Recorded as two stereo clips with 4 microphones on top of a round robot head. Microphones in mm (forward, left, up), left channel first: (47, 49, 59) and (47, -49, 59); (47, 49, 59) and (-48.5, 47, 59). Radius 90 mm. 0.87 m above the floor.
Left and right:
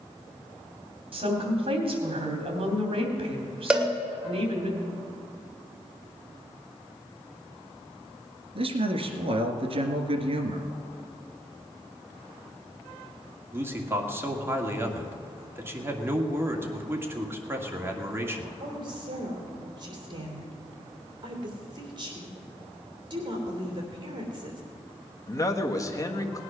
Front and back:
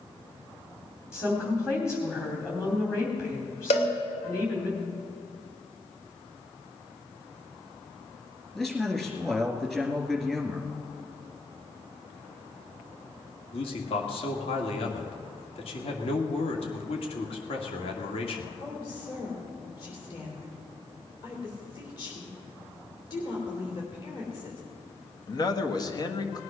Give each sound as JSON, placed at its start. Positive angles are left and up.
{"t": 1.1, "sound": "a woman speaking", "azimuth_deg": -65, "distance_m": 3.0}
{"t": 3.7, "sound": "a cowbell", "azimuth_deg": -10, "distance_m": 2.5}
{"t": 8.6, "sound": "a man speaking", "azimuth_deg": -85, "distance_m": 2.0}
{"t": 13.5, "sound": "a man speaking", "azimuth_deg": -25, "distance_m": 1.9}
{"t": 18.6, "sound": "a woman speaking", "azimuth_deg": -50, "distance_m": 3.0}
{"t": 25.3, "sound": "a man speaking", "azimuth_deg": 40, "distance_m": 1.6}